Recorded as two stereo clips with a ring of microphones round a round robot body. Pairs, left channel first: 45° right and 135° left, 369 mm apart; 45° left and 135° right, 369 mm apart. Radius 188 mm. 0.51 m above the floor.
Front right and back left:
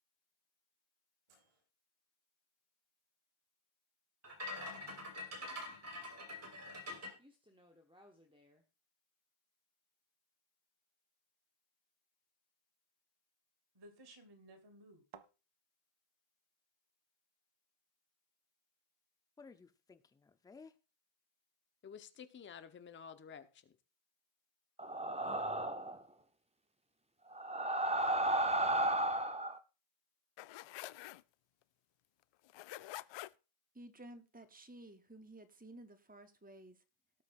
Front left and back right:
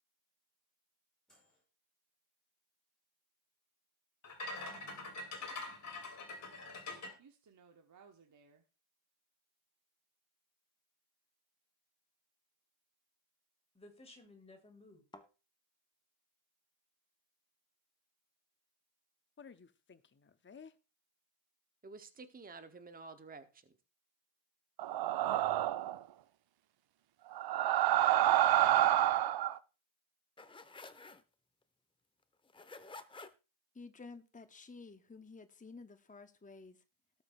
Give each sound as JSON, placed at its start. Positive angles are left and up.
{"t": 1.3, "sound": "a microwave", "azimuth_deg": 135, "distance_m": 9.5}
{"t": 4.2, "sound": "a rattle", "azimuth_deg": 90, "distance_m": 3.0}
{"t": 7.2, "sound": "a woman speaking", "azimuth_deg": -150, "distance_m": 1.1}
{"t": 13.8, "sound": "a woman speaking", "azimuth_deg": 120, "distance_m": 2.5}
{"t": 15.1, "sound": "a thud", "azimuth_deg": 125, "distance_m": 0.8}
{"t": 19.4, "sound": "a woman speaking", "azimuth_deg": 25, "distance_m": 0.8}
{"t": 21.8, "sound": "a woman speaking", "azimuth_deg": -85, "distance_m": 1.1}
{"t": 24.8, "sound": "breathing", "azimuth_deg": -150, "distance_m": 0.6}
{"t": 30.4, "sound": "a zipper", "azimuth_deg": -30, "distance_m": 0.5}
{"t": 33.8, "sound": "a woman speaking", "azimuth_deg": 95, "distance_m": 0.9}